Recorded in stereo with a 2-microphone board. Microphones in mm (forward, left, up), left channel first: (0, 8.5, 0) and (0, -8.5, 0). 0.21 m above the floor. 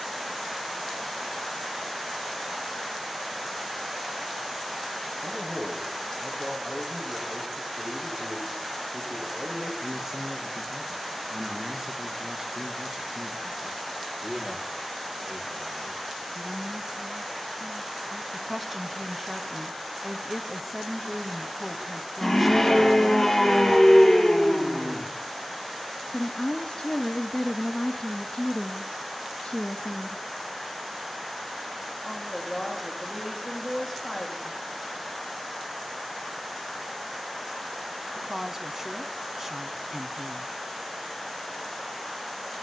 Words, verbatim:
Então, aí eu vi, aí eu fiquei depois, porque olha aí. Some of the water, and the rest of it was filled with water. Yeah. One more time. The question came sharply, as if a sudden gleam of hope had flashed. But an hour's terror is better than a lifetime of teething, Kira said. I have lost the belief in those fighting. The calls were short, sharp, and clear.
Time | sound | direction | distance
5.2 | a man speaking | 65° right (ahead or behind) | 9 m
9.8 | a man speaking | 30° right (ahead or behind) | 3 m
14.2 | a man speaking | 45° right (ahead or behind) | 6.5 m
16.4 | a woman speaking | 30° right (ahead or behind) | 2 m
18.3 | a woman speaking | 5° right (ahead or behind) | 1.5 m
22.2 | a scream | 10° left (ahead or behind) | 3.5 m
26.1 | a woman speaking | 40° left (ahead or behind) | 1.4 m
32.0 | a woman speaking | 10° left (ahead or behind) | 9 m
38.1 | a woman speaking | 20° right (ahead or behind) | 1.7 m